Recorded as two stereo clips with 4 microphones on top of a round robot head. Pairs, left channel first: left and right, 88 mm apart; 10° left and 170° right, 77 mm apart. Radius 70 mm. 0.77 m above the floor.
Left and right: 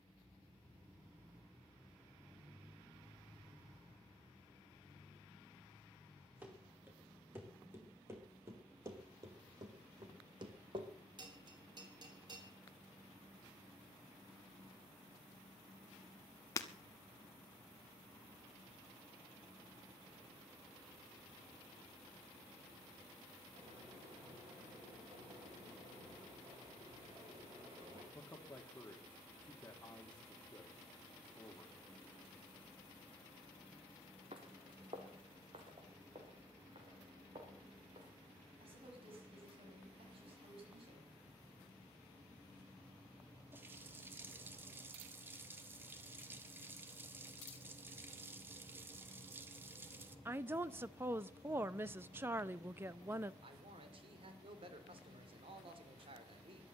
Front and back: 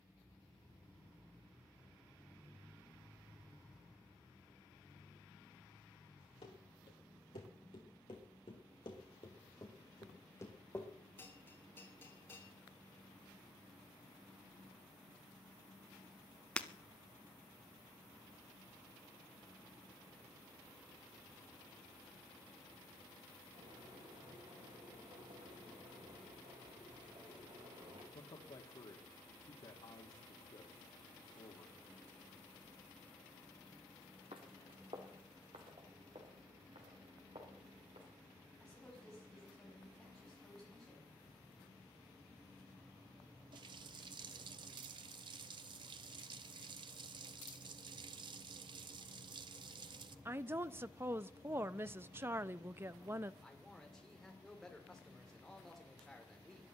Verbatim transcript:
Look up that courage. Keep that eyes forward. I suppose this is an infectious disease. I don't suppose poor Missus Charlie will get one of... I warrant he hath no better customers in all Nottinghamshire than we.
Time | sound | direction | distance
6.4 | running footsteps | 15° right | 3.5 m
11.2 | a bell | 60° right | 4 m
16.6 | breaking glass | 75° left | 0.7 m
23.6 | boiling | 145° right | 5.5 m
28.1 | a man speaking | 25° left | 1.9 m
34.3 | footsteps | 130° right | 1.4 m
38.6 | a woman speaking | 75° right | 6 m
43.5 | a running tap | 160° right | 0.9 m
50.2 | a woman speaking | 135° right | 0.6 m
53.4 | a man speaking | 75° right | 2.5 m